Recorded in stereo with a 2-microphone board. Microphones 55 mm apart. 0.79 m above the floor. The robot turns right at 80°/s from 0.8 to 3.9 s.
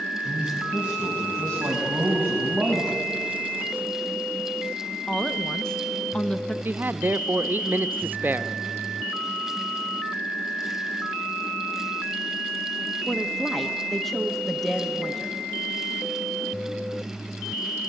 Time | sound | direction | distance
0.2 | a man speaking | 155° right | 4.5 m
5.1 | a woman speaking | 15° left (ahead or behind) | 0.6 m
6.7 | a man speaking | 40° right (ahead or behind) | 0.6 m
13.1 | a woman speaking | centre (ahead or behind) | 1.0 m